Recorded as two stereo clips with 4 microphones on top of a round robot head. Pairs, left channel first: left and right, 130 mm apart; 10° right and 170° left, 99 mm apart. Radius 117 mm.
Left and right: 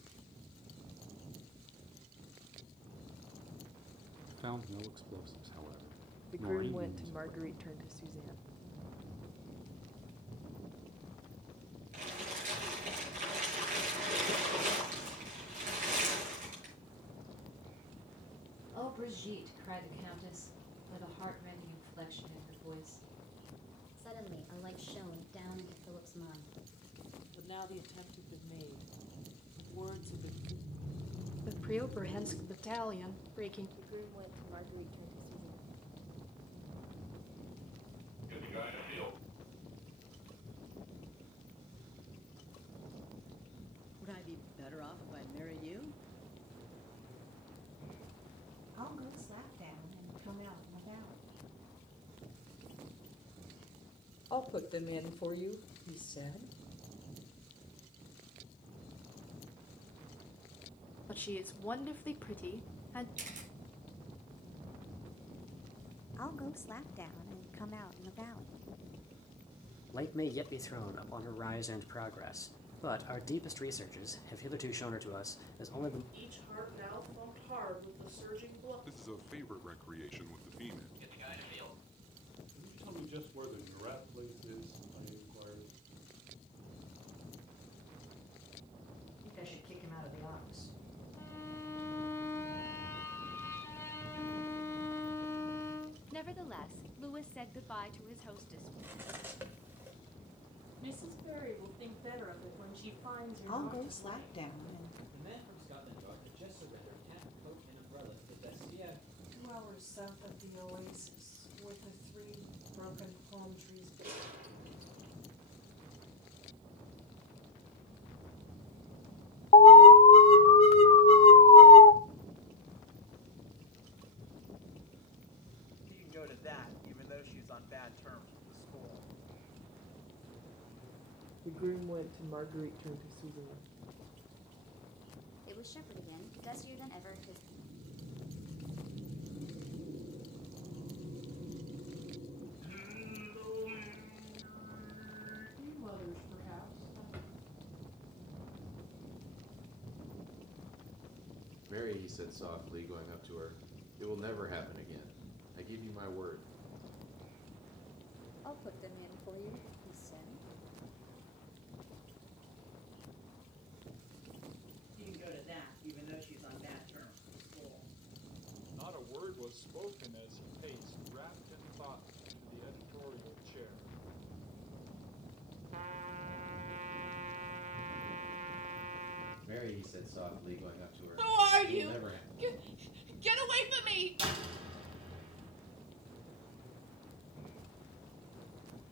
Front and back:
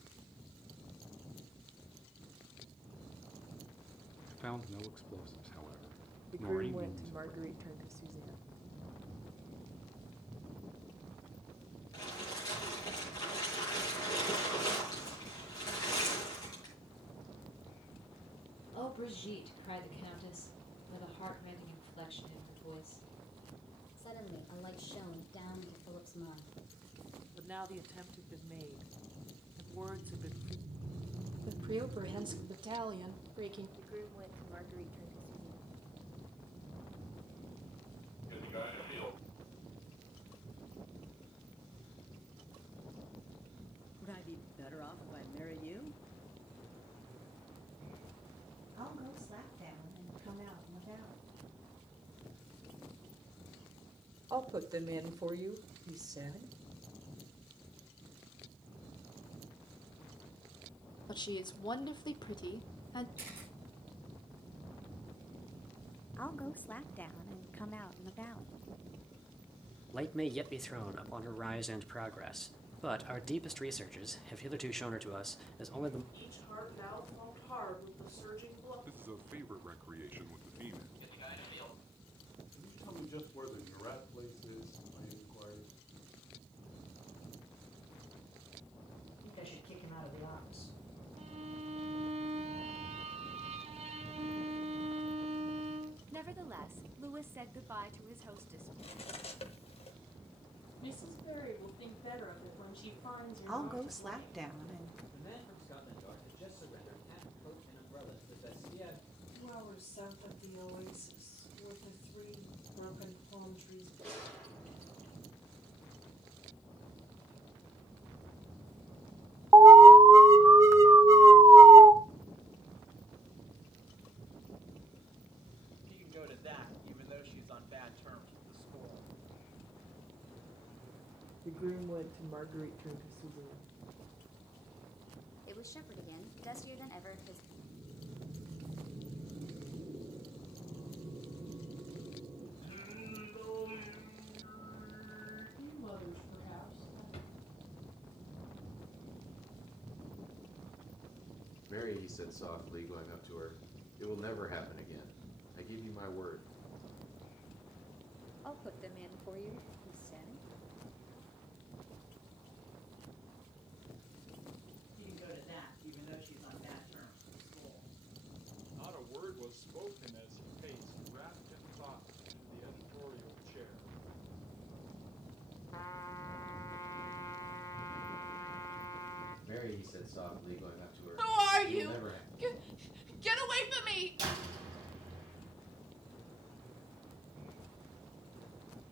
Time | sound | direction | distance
4.3 | a man speaking | 80° right | 1.0 m
6.3 | a woman speaking | 170° right | 1.2 m
11.9 | crumpling | 65° right | 8 m
18.7 | a woman speaking | 25° right | 5.5 m
24.0 | a woman speaking | 5° left | 1.9 m
27.4 | a woman speaking | 105° left | 1.6 m
29.6 | breathing | 160° right | 3 m
31.5 | a woman speaking | 170° left | 1.8 m
33.8 | a woman speaking | 120° right | 1.4 m
38.3 | a man speaking | 75° right | 8 m
44.0 | a man speaking | 15° left | 1.1 m
48.7 | a woman speaking | 135° right | 4 m
54.3 | a woman speaking | 130° left | 2 m
61.1 | a woman speaking | 15° left | 1.1 m
63.2 | a camera shutter | 115° right | 2 m
66.2 | a woman speaking | 45° left | 0.8 m
69.9 | a man speaking | 75° left | 1.0 m
76.1 | a woman speaking | 75° right | 7.5 m
78.9 | a man speaking | straight behind | 1.1 m
81.0 | a man speaking | 50° right | 5.5 m
82.5 | a man speaking | 60° right | 2.5 m
89.2 | a man speaking | 5° left | 3.5 m
91.2 | a violin | 160° left | 1.1 m
96.1 | a woman speaking | 160° left | 1.0 m
98.8 | cutlery clinking | 15° right | 1.3 m
100.8 | a woman speaking | 40° right | 4 m
103.5 | a woman speaking | 85° left | 1.7 m
105.1 | a man speaking | 60° right | 2.5 m
109.3 | a woman speaking | 25° right | 8 m
114.0 | a gunshot | 90° right | 6.5 m
119.5 | an alarm | 115° left | 1.1 m
125.9 | a woman speaking | 155° left | 2 m
131.4 | a woman speaking | 125° right | 1.3 m
135.5 | a woman speaking | 35° left | 1.5 m
137.5 | breathing | 125° right | 5.5 m
142.6 | singing | 50° right | 9 m
145.6 | a woman speaking | 15° right | 4 m
147.1 | a drawer | 15° right | 1.6 m
151.7 | a man speaking | 45° right | 1.7 m
158.4 | a woman speaking | 60° left | 1.4 m
165.0 | a woman speaking | 60° right | 7 m
168.8 | a man speaking | 135° right | 2 m
175.7 | a trumpet | 65° right | 0.8 m
179.5 | a man speaking | 50° right | 2.5 m
181.2 | a shout | 100° right | 1.6 m
184.2 | a door slam | 135° right | 3 m